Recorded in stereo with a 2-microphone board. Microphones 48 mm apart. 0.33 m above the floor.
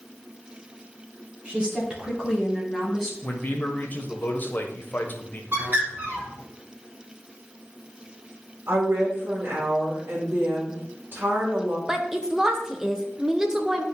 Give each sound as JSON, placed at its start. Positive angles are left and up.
{"t": 1.4, "sound": "a woman speaking", "side_deg": -20, "distance_m": 2.5}
{"t": 3.2, "sound": "a man speaking", "side_deg": 40, "distance_m": 1.1}
{"t": 5.5, "sound": "a bird", "side_deg": -40, "distance_m": 3.5}
{"t": 8.7, "sound": "a woman speaking", "side_deg": -45, "distance_m": 1.8}
{"t": 11.9, "sound": "a woman speaking", "side_deg": -10, "distance_m": 0.8}